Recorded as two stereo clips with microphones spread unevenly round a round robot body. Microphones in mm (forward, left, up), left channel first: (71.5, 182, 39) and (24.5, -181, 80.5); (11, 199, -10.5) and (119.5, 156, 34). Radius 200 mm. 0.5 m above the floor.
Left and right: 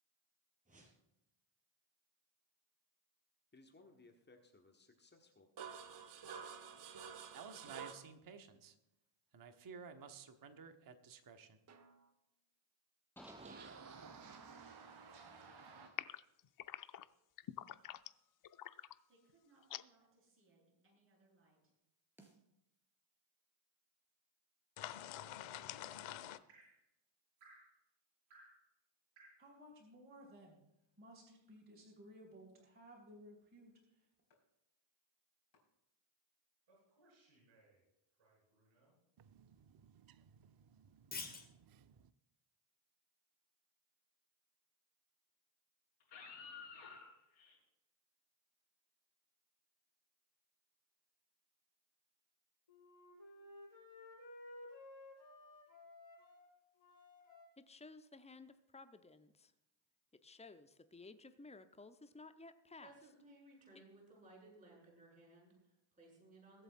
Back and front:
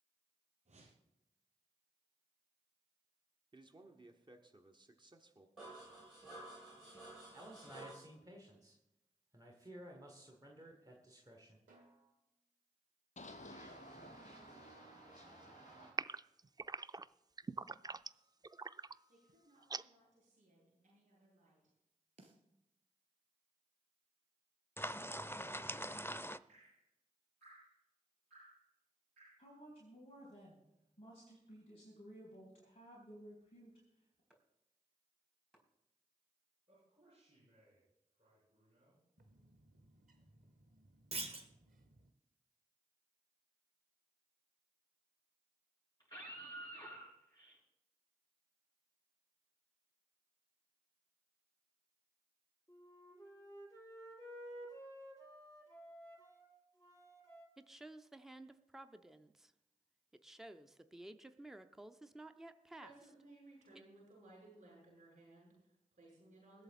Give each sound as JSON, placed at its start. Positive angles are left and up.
{"t": 0.7, "sound": "a whoosh", "azimuth_deg": -30, "distance_m": 4.0}
{"t": 3.5, "sound": "a man speaking", "azimuth_deg": 40, "distance_m": 1.4}
{"t": 5.6, "sound": "dishes clattering", "azimuth_deg": -120, "distance_m": 1.5}
{"t": 7.3, "sound": "a man speaking", "azimuth_deg": -105, "distance_m": 1.3}
{"t": 11.7, "sound": "a snare drum", "azimuth_deg": -50, "distance_m": 1.5}
{"t": 13.2, "sound": "running footsteps", "azimuth_deg": 170, "distance_m": 0.6}
{"t": 16.0, "sound": "a gasp", "azimuth_deg": 55, "distance_m": 0.6}
{"t": 19.1, "sound": "a woman speaking", "azimuth_deg": -40, "distance_m": 8.0}
{"t": 22.2, "sound": "a snare drum", "azimuth_deg": -15, "distance_m": 2.5}
{"t": 24.8, "sound": "frying", "azimuth_deg": 85, "distance_m": 0.7}
{"t": 26.5, "sound": "dripping", "azimuth_deg": -75, "distance_m": 7.5}
{"t": 29.4, "sound": "a woman speaking", "azimuth_deg": -165, "distance_m": 3.5}
{"t": 34.3, "sound": "chopping", "azimuth_deg": 75, "distance_m": 4.5}
{"t": 36.7, "sound": "a man speaking", "azimuth_deg": -80, "distance_m": 8.0}
{"t": 39.2, "sound": "a bird", "azimuth_deg": -60, "distance_m": 0.6}
{"t": 41.1, "sound": "a clunk", "azimuth_deg": 20, "distance_m": 2.0}
{"t": 46.0, "sound": "a scream", "azimuth_deg": 110, "distance_m": 7.0}
{"t": 52.7, "sound": "a flute", "azimuth_deg": 95, "distance_m": 7.5}
{"t": 57.6, "sound": "a woman speaking", "azimuth_deg": 115, "distance_m": 0.7}
{"t": 62.8, "sound": "a woman speaking", "azimuth_deg": -25, "distance_m": 7.5}